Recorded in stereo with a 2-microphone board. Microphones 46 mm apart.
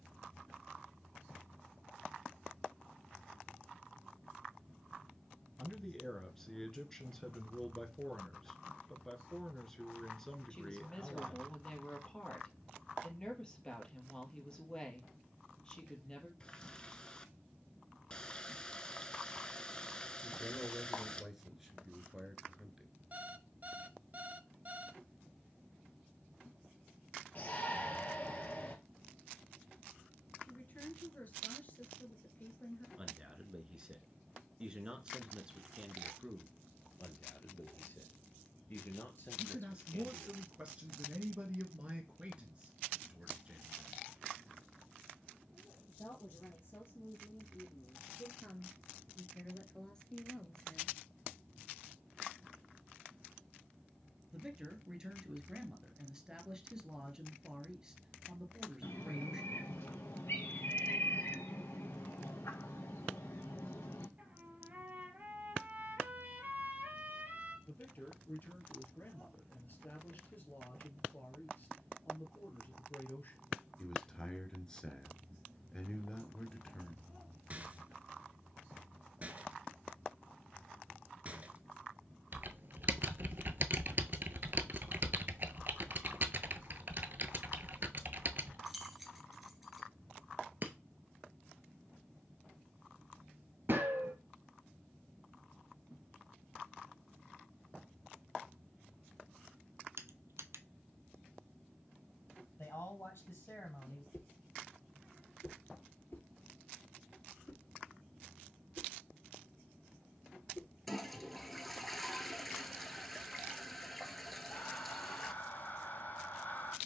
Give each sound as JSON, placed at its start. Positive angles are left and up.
{"t": 5.6, "sound": "a man speaking", "side_deg": 10, "distance_m": 1.1}
{"t": 10.5, "sound": "a woman speaking", "side_deg": 20, "distance_m": 2.0}
{"t": 16.4, "sound": "a running tap", "side_deg": 20, "distance_m": 0.8}
{"t": 20.2, "sound": "a man speaking", "side_deg": -10, "distance_m": 1.6}
{"t": 23.1, "sound": "an alarm clock", "side_deg": -35, "distance_m": 0.5}
{"t": 27.4, "sound": "a shout", "side_deg": 40, "distance_m": 2.5}
{"t": 30.4, "sound": "a woman speaking", "side_deg": 40, "distance_m": 2.0}
{"t": 33.0, "sound": "a man speaking", "side_deg": -20, "distance_m": 1.3}
{"t": 37.0, "sound": "a man speaking", "side_deg": 50, "distance_m": 1.6}
{"t": 39.4, "sound": "a man speaking", "side_deg": -25, "distance_m": 1.3}
{"t": 45.9, "sound": "a woman speaking", "side_deg": 50, "distance_m": 2.0}
{"t": 48.4, "sound": "a woman speaking", "side_deg": 20, "distance_m": 1.7}
{"t": 54.3, "sound": "a man speaking", "side_deg": -15, "distance_m": 1.6}
{"t": 58.8, "sound": "a bird", "side_deg": 75, "distance_m": 1.8}
{"t": 64.2, "sound": "a trumpet", "side_deg": -40, "distance_m": 1.7}
{"t": 67.7, "sound": "a man speaking", "side_deg": 45, "distance_m": 2.0}
{"t": 73.8, "sound": "a man speaking", "side_deg": 15, "distance_m": 1.8}
{"t": 77.5, "sound": "a rattle", "side_deg": -35, "distance_m": 0.8}
{"t": 82.3, "sound": "typing on a keyboard", "side_deg": -50, "distance_m": 0.6}
{"t": 88.7, "sound": "keys jangling", "side_deg": -5, "distance_m": 1.4}
{"t": 90.6, "sound": "breaking glass", "side_deg": -50, "distance_m": 1.0}
{"t": 93.7, "sound": "a gunshot", "side_deg": -50, "distance_m": 1.4}
{"t": 100.0, "sound": "crushing", "side_deg": -70, "distance_m": 0.6}
{"t": 102.6, "sound": "a man speaking", "side_deg": 60, "distance_m": 4.0}
{"t": 104.1, "sound": "a whoosh", "side_deg": 55, "distance_m": 1.3}
{"t": 110.9, "sound": "a toilet flushing", "side_deg": 5, "distance_m": 0.9}
{"t": 114.5, "sound": "breathing", "side_deg": 40, "distance_m": 0.7}